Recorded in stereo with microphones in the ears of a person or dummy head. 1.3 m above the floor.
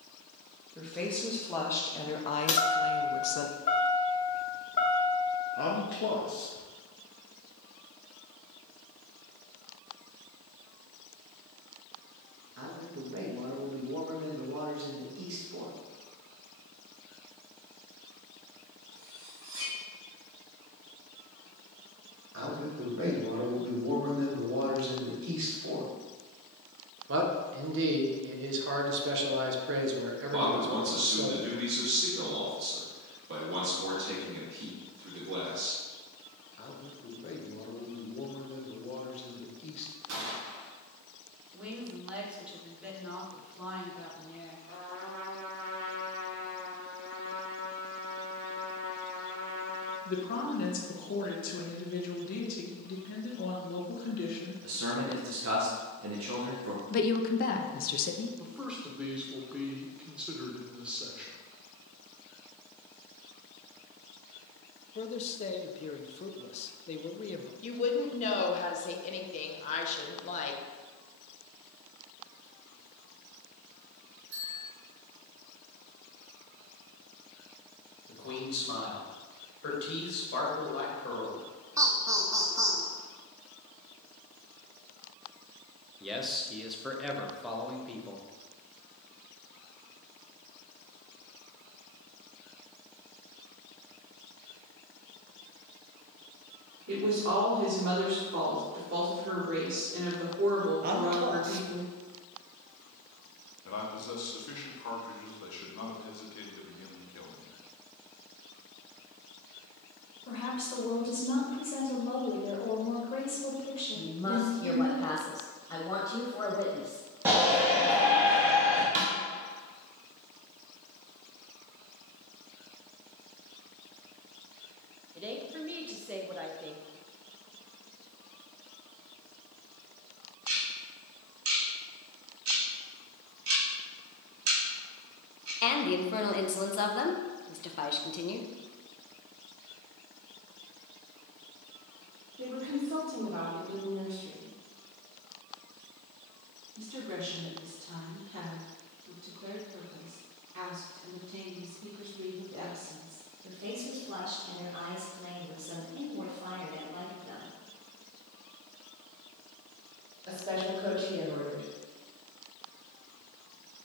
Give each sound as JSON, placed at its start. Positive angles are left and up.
{"t": 0.8, "sound": "a woman speaking", "side_deg": 5, "distance_m": 1.3}
{"t": 2.5, "sound": "a chime", "side_deg": 40, "distance_m": 0.6}
{"t": 5.6, "sound": "a man speaking", "side_deg": 70, "distance_m": 0.9}
{"t": 12.6, "sound": "a man speaking", "side_deg": -70, "distance_m": 0.9}
{"t": 18.9, "sound": "cutlery clinking", "side_deg": -65, "distance_m": 1.1}
{"t": 22.3, "sound": "a man speaking", "side_deg": -65, "distance_m": 1.9}
{"t": 27.1, "sound": "a man speaking", "side_deg": -65, "distance_m": 0.7}
{"t": 30.3, "sound": "a man speaking", "side_deg": -65, "distance_m": 1.8}
{"t": 36.6, "sound": "a man speaking", "side_deg": 35, "distance_m": 1.0}
{"t": 40.1, "sound": "a gunshot", "side_deg": -65, "distance_m": 1.1}
{"t": 41.5, "sound": "a woman speaking", "side_deg": -5, "distance_m": 1.0}
{"t": 44.7, "sound": "a trumpet", "side_deg": -30, "distance_m": 1.1}
{"t": 50.0, "sound": "a woman speaking", "side_deg": 50, "distance_m": 1.2}
{"t": 54.6, "sound": "a man speaking", "side_deg": -70, "distance_m": 0.6}
{"t": 56.9, "sound": "a woman speaking", "side_deg": 40, "distance_m": 0.5}
{"t": 58.4, "sound": "a man speaking", "side_deg": -5, "distance_m": 0.8}
{"t": 65.0, "sound": "a man speaking", "side_deg": 35, "distance_m": 0.5}
{"t": 67.6, "sound": "a woman speaking", "side_deg": 40, "distance_m": 0.8}
{"t": 74.3, "sound": "a bell", "side_deg": -55, "distance_m": 1.9}
{"t": 78.1, "sound": "a man speaking", "side_deg": 55, "distance_m": 1.9}
{"t": 81.8, "sound": "laughter", "side_deg": -20, "distance_m": 0.6}
{"t": 86.0, "sound": "a man speaking", "side_deg": 0, "distance_m": 0.7}
{"t": 96.9, "sound": "a woman speaking", "side_deg": -60, "distance_m": 1.7}
{"t": 100.8, "sound": "a man speaking", "side_deg": -50, "distance_m": 0.7}
{"t": 103.7, "sound": "a man speaking", "side_deg": 70, "distance_m": 1.1}
{"t": 110.3, "sound": "a woman speaking", "side_deg": 40, "distance_m": 0.9}
{"t": 113.9, "sound": "a woman speaking", "side_deg": 20, "distance_m": 0.9}
{"t": 117.2, "sound": "a shout", "side_deg": -10, "distance_m": 0.6}
{"t": 119.0, "sound": "a snare drum", "side_deg": -40, "distance_m": 0.8}
{"t": 125.2, "sound": "a woman speaking", "side_deg": -10, "distance_m": 0.7}
{"t": 130.5, "sound": "ticking", "side_deg": -75, "distance_m": 1.6}
{"t": 135.6, "sound": "a woman speaking", "side_deg": 45, "distance_m": 0.7}
{"t": 142.4, "sound": "a woman speaking", "side_deg": -50, "distance_m": 1.2}
{"t": 146.8, "sound": "a woman speaking", "side_deg": -75, "distance_m": 1.5}
{"t": 153.4, "sound": "a woman speaking", "side_deg": -50, "distance_m": 1.2}
{"t": 160.3, "sound": "a woman speaking", "side_deg": -25, "distance_m": 1.5}